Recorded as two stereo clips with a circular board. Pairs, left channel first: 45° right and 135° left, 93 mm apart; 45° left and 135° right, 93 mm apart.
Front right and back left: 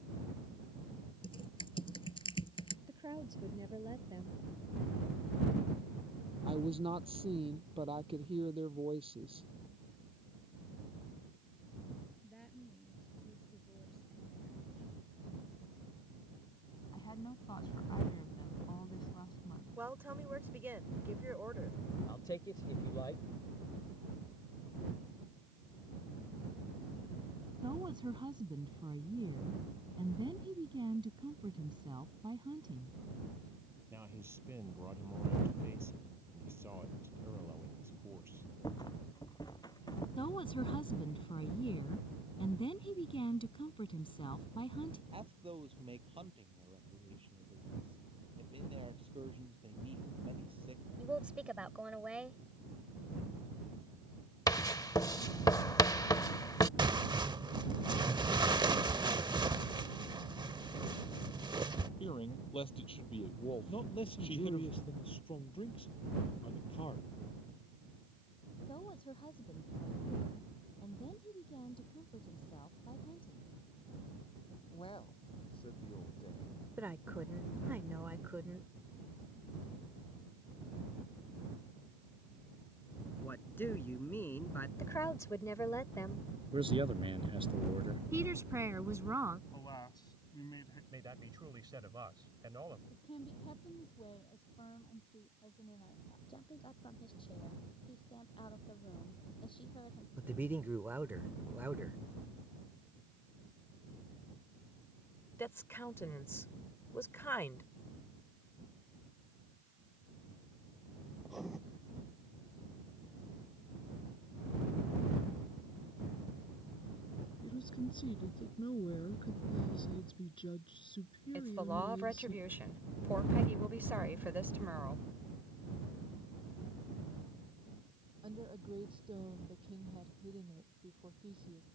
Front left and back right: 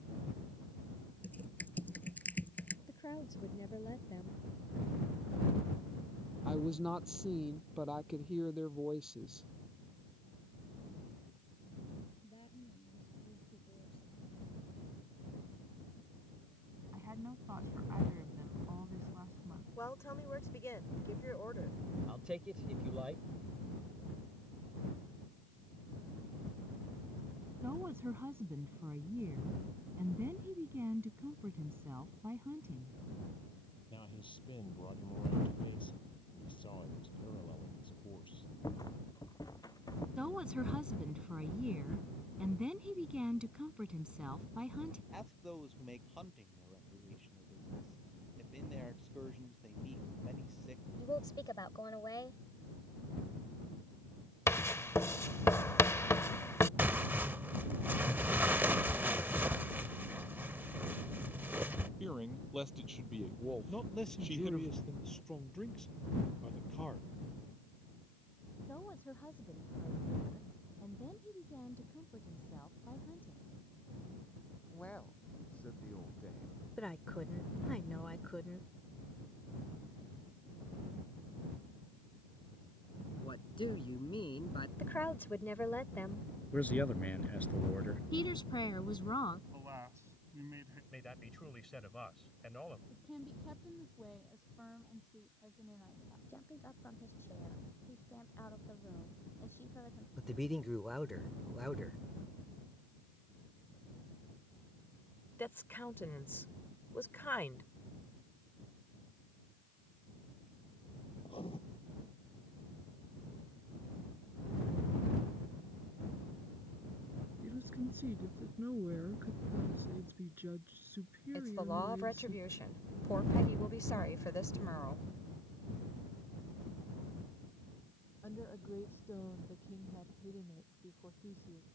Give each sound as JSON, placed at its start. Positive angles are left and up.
{"t": 1.2, "sound": "typing on a keyboard", "azimuth_deg": -30}
{"t": 2.9, "sound": "a woman speaking", "azimuth_deg": 95}
{"t": 6.5, "sound": "a woman speaking", "azimuth_deg": 140}
{"t": 12.2, "sound": "a woman speaking", "azimuth_deg": 40}
{"t": 16.9, "sound": "a woman speaking", "azimuth_deg": -75}
{"t": 19.8, "sound": "a woman speaking", "azimuth_deg": 85}
{"t": 22.1, "sound": "a man speaking", "azimuth_deg": -60}
{"t": 27.6, "sound": "a woman speaking", "azimuth_deg": 160}
{"t": 33.9, "sound": "a man speaking", "azimuth_deg": 70}
{"t": 38.6, "sound": "a rattle", "azimuth_deg": 0}
{"t": 40.2, "sound": "a woman speaking", "azimuth_deg": -55}
{"t": 45.1, "sound": "a man speaking", "azimuth_deg": 135}
{"t": 51.0, "sound": "a woman speaking", "azimuth_deg": 60}
{"t": 54.5, "sound": "writing", "azimuth_deg": -10}
{"t": 56.8, "sound": "tearing paper", "azimuth_deg": 160}
{"t": 62.0, "sound": "a man speaking", "azimuth_deg": -50}
{"t": 63.7, "sound": "a man speaking", "azimuth_deg": -40}
{"t": 68.7, "sound": "a woman speaking", "azimuth_deg": -25}
{"t": 74.7, "sound": "a man speaking", "azimuth_deg": -30}
{"t": 76.8, "sound": "a woman speaking", "azimuth_deg": 115}
{"t": 83.2, "sound": "a man speaking", "azimuth_deg": 20}
{"t": 84.8, "sound": "a woman speaking", "azimuth_deg": -10}
{"t": 86.5, "sound": "a man speaking", "azimuth_deg": 120}
{"t": 88.1, "sound": "a woman speaking", "azimuth_deg": 75}
{"t": 89.5, "sound": "a man speaking", "azimuth_deg": -80}
{"t": 90.9, "sound": "a man speaking", "azimuth_deg": 130}
{"t": 92.9, "sound": "a woman speaking", "azimuth_deg": -50}
{"t": 96.3, "sound": "a woman speaking", "azimuth_deg": -20}
{"t": 100.2, "sound": "a man speaking", "azimuth_deg": 135}
{"t": 105.4, "sound": "a woman speaking", "azimuth_deg": -5}
{"t": 111.2, "sound": "writing", "azimuth_deg": 45}
{"t": 117.4, "sound": "a woman speaking", "azimuth_deg": -70}
{"t": 121.3, "sound": "a woman speaking", "azimuth_deg": 75}
{"t": 128.2, "sound": "a woman speaking", "azimuth_deg": 110}